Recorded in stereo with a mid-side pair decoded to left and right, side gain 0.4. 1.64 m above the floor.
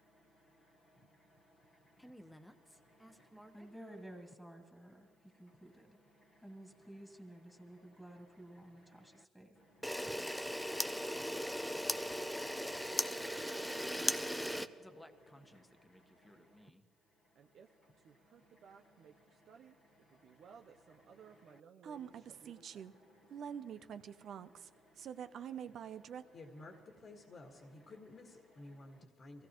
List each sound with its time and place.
2.0 s a woman speaking: 10° left, 0.8 m; by 3.8 s 5° right, 2.0 m
3.5 s a woman speaking: 5° right, 2 m
9.8 s a camera shutter: straight ahead, 0.6 m
14.8 s a man speaking: 5° left, 1.3 m
17.4 s a woman speaking: 65° right, 0.7 m
21.8 s a woman speaking: 65° right, 0.6 m
26.3 s a woman speaking: 50° left, 1.7 m